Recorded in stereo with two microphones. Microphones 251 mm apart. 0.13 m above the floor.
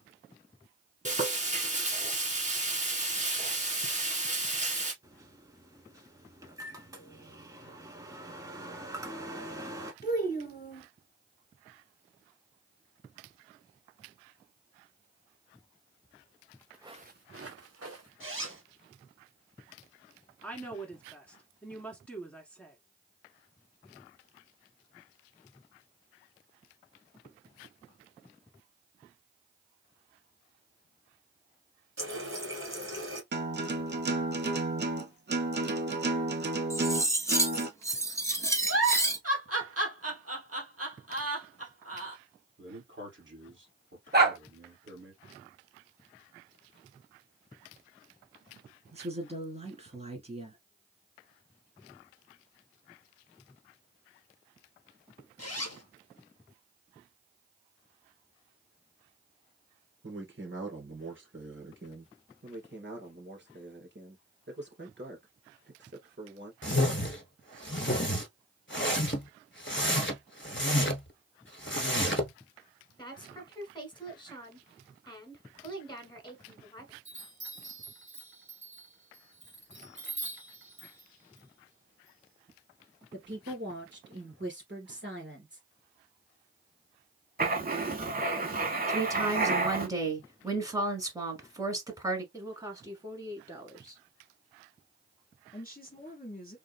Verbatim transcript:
I know what is best, and you must do as I say. Limited cartridges for powering their maker. This was a delightful idea. When we came out on the Morskaya again. When we came out on the Morskaya again, it was quite dark, except for one. Dad scrubbed her face till it shone, and, pulling down her apron to wipe, the people watched in whispered silence. Three times in one day, Windfall and Swamp forced the party. It will cost you forty-eight dollars. And she's more of a music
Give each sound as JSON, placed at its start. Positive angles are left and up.
{"t": 1.1, "sound": "frying", "side_deg": -30, "distance_m": 1.4}
{"t": 5.0, "sound": "a microwave", "side_deg": -15, "distance_m": 1.0}
{"t": 10.0, "sound": "a child speaking", "side_deg": 40, "distance_m": 0.9}
{"t": 16.0, "sound": "footsteps", "side_deg": 40, "distance_m": 1.4}
{"t": 18.2, "sound": "a zipper", "side_deg": -50, "distance_m": 2.5}
{"t": 20.4, "sound": "a woman speaking", "side_deg": 5, "distance_m": 1.2}
{"t": 32.0, "sound": "a running tap", "side_deg": -55, "distance_m": 1.6}
{"t": 33.3, "sound": "a guitar", "side_deg": -45, "distance_m": 0.6}
{"t": 36.7, "sound": "cutlery clinking", "side_deg": 10, "distance_m": 1.1}
{"t": 38.7, "sound": "a giggle", "side_deg": -65, "distance_m": 1.5}
{"t": 42.6, "sound": "a man speaking", "side_deg": -50, "distance_m": 2.5}
{"t": 44.1, "sound": "a dog barking", "side_deg": -40, "distance_m": 0.9}
{"t": 48.9, "sound": "a woman speaking", "side_deg": -25, "distance_m": 1.5}
{"t": 55.4, "sound": "a zipper", "side_deg": 75, "distance_m": 0.6}
{"t": 60.0, "sound": "a man speaking", "side_deg": -50, "distance_m": 1.9}
{"t": 62.4, "sound": "a man speaking", "side_deg": -45, "distance_m": 2.0}
{"t": 66.6, "sound": "a whoosh", "side_deg": 50, "distance_m": 0.8}
{"t": 73.0, "sound": "a woman speaking", "side_deg": 20, "distance_m": 1.3}
{"t": 77.0, "sound": "a chime", "side_deg": -50, "distance_m": 2.0}
{"t": 83.1, "sound": "a woman speaking", "side_deg": -45, "distance_m": 2.0}
{"t": 87.4, "sound": "writing", "side_deg": -35, "distance_m": 0.6}
{"t": 88.9, "sound": "a woman speaking", "side_deg": -15, "distance_m": 1.1}
{"t": 92.3, "sound": "a woman speaking", "side_deg": -10, "distance_m": 1.4}
{"t": 95.5, "sound": "a woman speaking", "side_deg": 35, "distance_m": 1.4}